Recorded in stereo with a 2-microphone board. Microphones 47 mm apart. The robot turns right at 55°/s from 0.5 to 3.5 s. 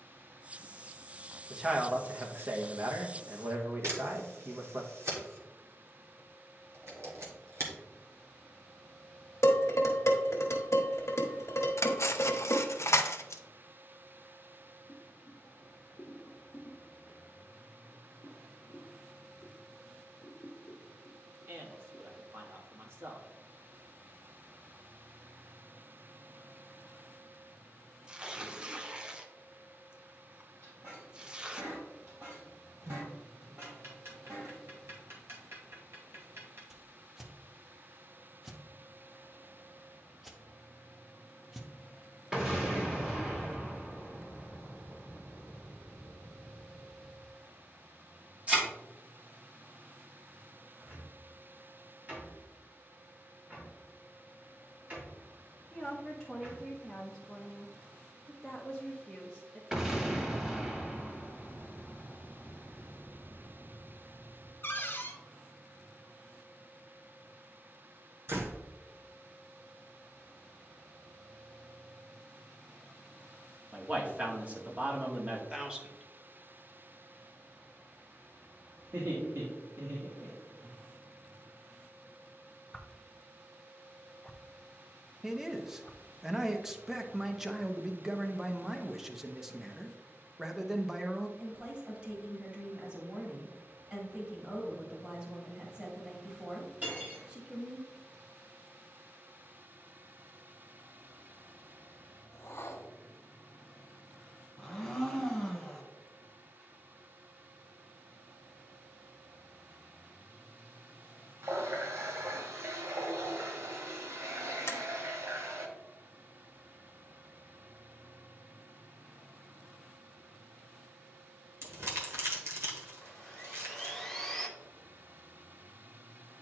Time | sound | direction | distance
1.5 | a man speaking | 170° right | 1.0 m
3.8 | a camera shutter | 70° right (ahead or behind) | 1.3 m
9.4 | dishes clattering | 85° left | 1.1 m
11.8 | cutlery clinking | 75° left (ahead or behind) | 0.5 m
14.9 | boiling | 60° left (ahead or behind) | 1.1 m
21.5 | a man speaking | 60° right (ahead or behind) | 1.6 m
28.1 | tearing paper | 20° right (ahead or behind) | 0.6 m
30.6 | a squeak | 70° right (ahead or behind) | 3 m
33.6 | ticking | 60° right (ahead or behind) | 1.7 m
36.7 | a whoosh | 5° right (ahead or behind) | 0.7 m
42.3 | an explosion | 20° right (ahead or behind) | 2 m
48.5 | a thud | 30° right (ahead or behind) | 2 m
50.8 | a cupboard door | 35° right (ahead or behind) | 2.5 m
55.7 | a woman speaking | centre (ahead or behind) | 0.9 m
59.7 | an explosion | 20° right (ahead or behind) | 1.5 m
64.6 | a cupboard door | 50° left (ahead or behind) | 1.1 m
68.3 | a door slam | 60° right (ahead or behind) | 0.9 m
73.7 | a man speaking | 30° right (ahead or behind) | 1.5 m
75.5 | a man speaking | 15° right (ahead or behind) | 1.3 m
78.8 | laughter | 80° right | 1.7 m
82.7 | a whoosh | 5° left (ahead or behind) | 0.6 m
85.2 | a man speaking | 10° right (ahead or behind) | 0.7 m
91.4 | a woman speaking | 35° right (ahead or behind) | 2.5 m
96.8 | cutlery clinking | 35° right (ahead or behind) | 3 m
102.3 | a whoosh | 65° left (ahead or behind) | 0.8 m
104.6 | a blender | 5° left (ahead or behind) | 1.8 m
111.4 | a running tap | 75° right (ahead or behind) | 0.9 m
114.7 | tapping | 80° left | 0.9 m
121.6 | crumpling | 65° right (ahead or behind) | 1.2 m
123.0 | sawing | 5° left (ahead or behind) | 1.0 m